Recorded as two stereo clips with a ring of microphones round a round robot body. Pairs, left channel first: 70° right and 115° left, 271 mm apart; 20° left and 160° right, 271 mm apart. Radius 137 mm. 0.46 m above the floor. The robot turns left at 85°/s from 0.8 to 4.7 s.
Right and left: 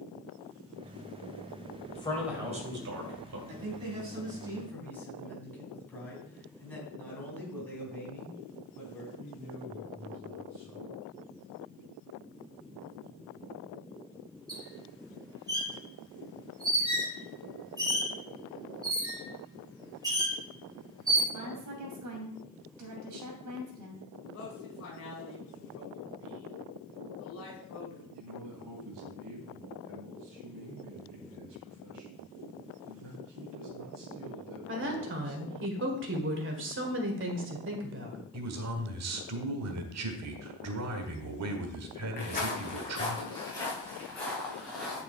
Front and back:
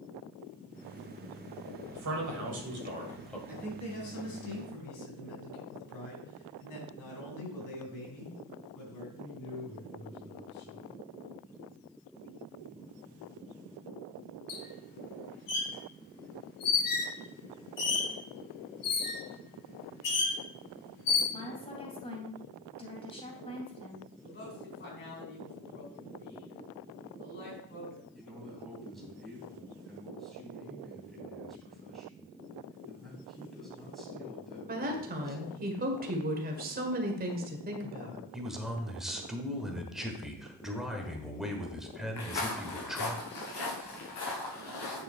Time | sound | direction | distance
1.9 | a man speaking | 135° right | 2.5 m
3.5 | a man speaking | 120° left | 3.5 m
9.2 | a man speaking | 35° left | 2 m
14.5 | a squeak | 35° left | 3.5 m
21.3 | a woman speaking | 95° left | 3 m
24.2 | a man speaking | 30° right | 3.5 m
28.1 | a man speaking | 110° left | 3 m
34.7 | a woman speaking | 150° left | 1.7 m
38.3 | a man speaking | 115° left | 1.4 m
42.2 | footsteps | 10° right | 3 m